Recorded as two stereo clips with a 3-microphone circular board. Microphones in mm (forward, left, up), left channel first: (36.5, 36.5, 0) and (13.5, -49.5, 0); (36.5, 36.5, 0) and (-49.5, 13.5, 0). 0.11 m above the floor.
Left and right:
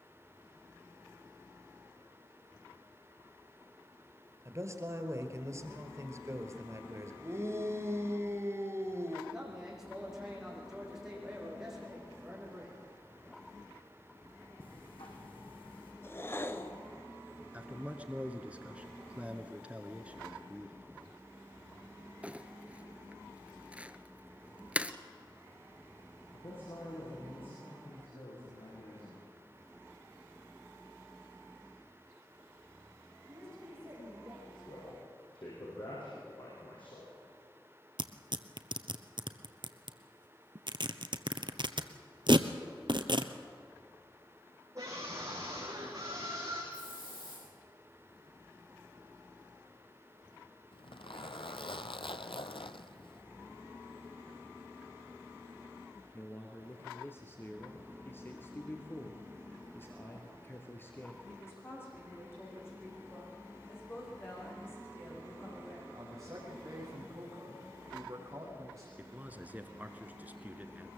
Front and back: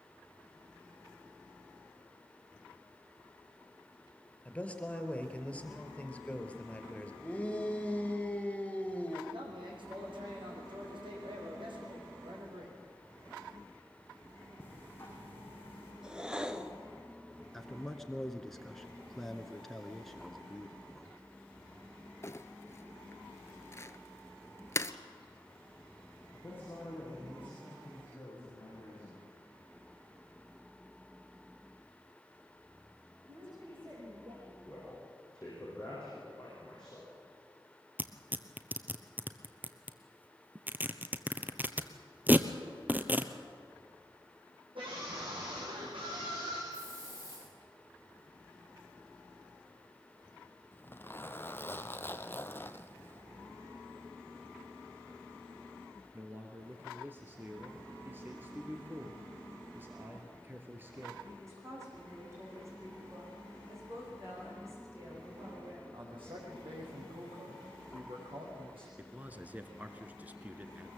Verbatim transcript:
I best lie awake and listen how things go as the night wears. Ooh! Come man, stole a train on the Georgia State Railroad yesterday. Run and break. After much noisy discussion, the plan of retaliation was agreed. Let's lie awake and listen how things go as the night wears. Take the bastard by myself. No longer looking listlessly around, he said, "Stupid fool." His eye carefully scanned. He was constantly told us to be alone, as both Bella and Missus Daly were unaware. On the second day from Cocoa, we were caught on. It was as if Archer's disputed and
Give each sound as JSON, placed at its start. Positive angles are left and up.
{"t": 4.5, "sound": "a man speaking", "azimuth_deg": -55, "distance_m": 2.0}
{"t": 7.2, "sound": "a shout", "azimuth_deg": -55, "distance_m": 2.5}
{"t": 9.3, "sound": "a man speaking", "azimuth_deg": 170, "distance_m": 6.0}
{"t": 14.6, "sound": "ticking", "azimuth_deg": 80, "distance_m": 4.5}
{"t": 16.0, "sound": "a whoosh", "azimuth_deg": 120, "distance_m": 1.0}
{"t": 17.5, "sound": "a man speaking", "azimuth_deg": -65, "distance_m": 1.1}
{"t": 22.2, "sound": "crumpling", "azimuth_deg": -30, "distance_m": 0.7}
{"t": 26.3, "sound": "a man speaking", "azimuth_deg": 85, "distance_m": 7.0}
{"t": 33.3, "sound": "a woman speaking", "azimuth_deg": -165, "distance_m": 8.5}
{"t": 34.7, "sound": "a man speaking", "azimuth_deg": 95, "distance_m": 6.5}
{"t": 38.0, "sound": "tearing paper", "azimuth_deg": -100, "distance_m": 0.9}
{"t": 44.8, "sound": "a scream", "azimuth_deg": -160, "distance_m": 5.5}
{"t": 46.7, "sound": "a hiss", "azimuth_deg": 70, "distance_m": 8.0}
{"t": 50.7, "sound": "a zipper", "azimuth_deg": 80, "distance_m": 0.9}
{"t": 56.1, "sound": "a man speaking", "azimuth_deg": 135, "distance_m": 1.7}
{"t": 61.3, "sound": "a woman speaking", "azimuth_deg": 140, "distance_m": 8.0}
{"t": 65.9, "sound": "a man speaking", "azimuth_deg": -160, "distance_m": 7.0}
{"t": 69.0, "sound": "a man speaking", "azimuth_deg": -135, "distance_m": 1.1}